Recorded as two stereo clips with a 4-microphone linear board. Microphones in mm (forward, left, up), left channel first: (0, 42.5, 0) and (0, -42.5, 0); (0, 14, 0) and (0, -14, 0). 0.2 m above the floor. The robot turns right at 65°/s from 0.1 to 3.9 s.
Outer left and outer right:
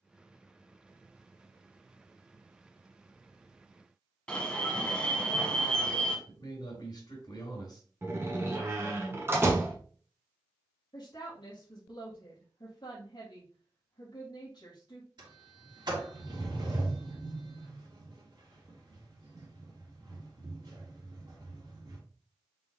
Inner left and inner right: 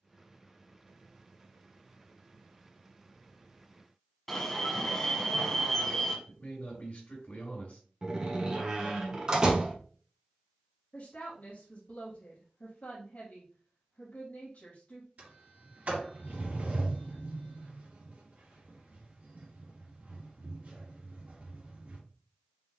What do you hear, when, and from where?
4.3 s an alarm: 10° left (ahead or behind), 1.1 m
6.3 s a man speaking: 60° left (ahead or behind), 3 m
8.0 s a door slam: 30° right (ahead or behind), 1.4 m
10.9 s a woman speaking: 65° left (ahead or behind), 2.5 m
15.2 s a sliding door: 60° right (ahead or behind), 2.5 m